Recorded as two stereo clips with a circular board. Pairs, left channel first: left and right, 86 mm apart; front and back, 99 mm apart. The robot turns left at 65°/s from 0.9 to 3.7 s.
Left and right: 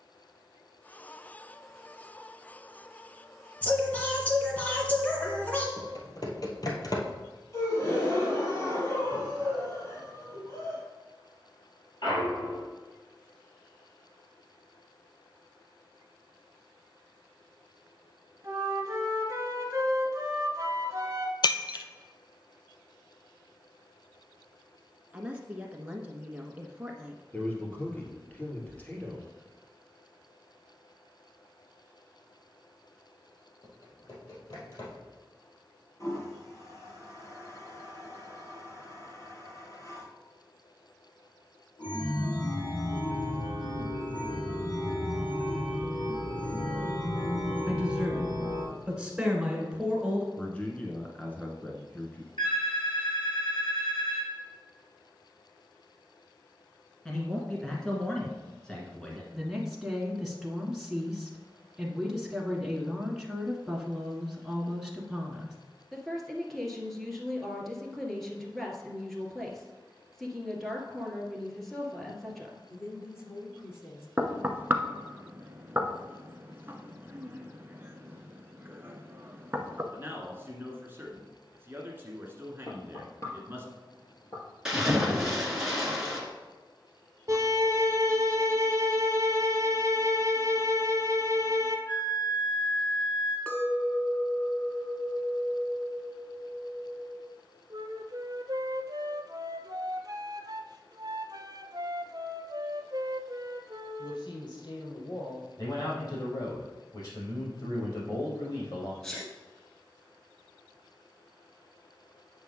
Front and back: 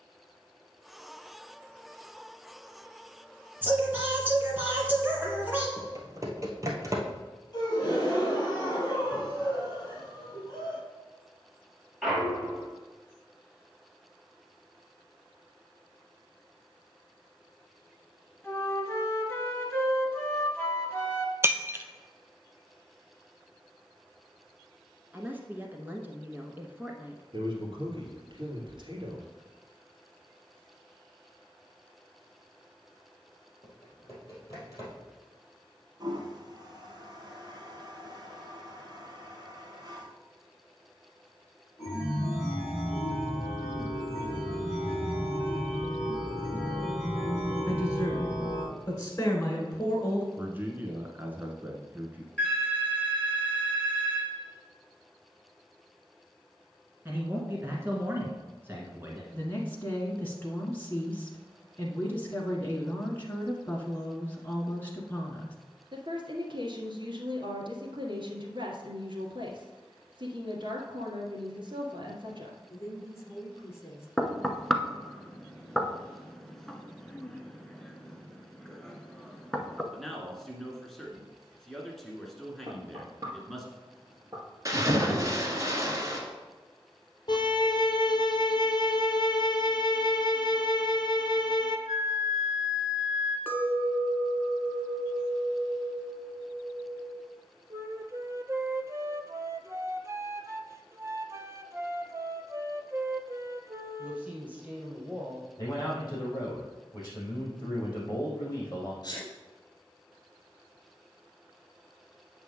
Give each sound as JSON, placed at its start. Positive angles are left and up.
{"t": 3.6, "sound": "singing", "azimuth_deg": 140, "distance_m": 1.8}
{"t": 5.8, "sound": "typing on a keyboard", "azimuth_deg": 125, "distance_m": 1.5}
{"t": 7.5, "sound": "a gasp", "azimuth_deg": 40, "distance_m": 3.0}
{"t": 12.0, "sound": "a clunk", "azimuth_deg": 90, "distance_m": 3.0}
{"t": 18.4, "sound": "a flute", "azimuth_deg": -60, "distance_m": 1.5}
{"t": 21.4, "sound": "breaking glass", "azimuth_deg": 115, "distance_m": 0.6}
{"t": 25.1, "sound": "a woman speaking", "azimuth_deg": -135, "distance_m": 1.2}
{"t": 27.3, "sound": "a man speaking", "azimuth_deg": 160, "distance_m": 2.0}
{"t": 33.6, "sound": "typing on a keyboard", "azimuth_deg": 55, "distance_m": 3.5}
{"t": 36.0, "sound": "a toilet flushing", "azimuth_deg": 135, "distance_m": 1.6}
{"t": 41.8, "sound": "a chime", "azimuth_deg": 55, "distance_m": 3.0}
{"t": 47.7, "sound": "a man speaking", "azimuth_deg": -20, "distance_m": 1.6}
{"t": 50.4, "sound": "a man speaking", "azimuth_deg": 135, "distance_m": 1.2}
{"t": 52.4, "sound": "a phone ringing", "azimuth_deg": 80, "distance_m": 3.5}
{"t": 57.0, "sound": "a man speaking", "azimuth_deg": 160, "distance_m": 1.6}
{"t": 59.3, "sound": "a woman speaking", "azimuth_deg": -10, "distance_m": 1.2}
{"t": 65.9, "sound": "a woman speaking", "azimuth_deg": 175, "distance_m": 1.7}
{"t": 72.7, "sound": "a woman speaking", "azimuth_deg": 45, "distance_m": 1.9}
{"t": 74.2, "sound": "knocking", "azimuth_deg": -80, "distance_m": 0.9}
{"t": 79.9, "sound": "a man speaking", "azimuth_deg": -85, "distance_m": 1.6}
{"t": 82.7, "sound": "knocking", "azimuth_deg": 130, "distance_m": 2.0}
{"t": 84.7, "sound": "a splash", "azimuth_deg": -165, "distance_m": 1.6}
{"t": 87.3, "sound": "a violin", "azimuth_deg": -40, "distance_m": 0.8}
{"t": 91.9, "sound": "a flute", "azimuth_deg": 155, "distance_m": 2.5}
{"t": 93.5, "sound": "a clink", "azimuth_deg": 140, "distance_m": 1.1}
{"t": 97.7, "sound": "a flute", "azimuth_deg": -125, "distance_m": 0.5}
{"t": 104.0, "sound": "a woman speaking", "azimuth_deg": 105, "distance_m": 3.0}
{"t": 105.6, "sound": "a man speaking", "azimuth_deg": 55, "distance_m": 4.0}
{"t": 109.0, "sound": "a sneeze", "azimuth_deg": 15, "distance_m": 1.9}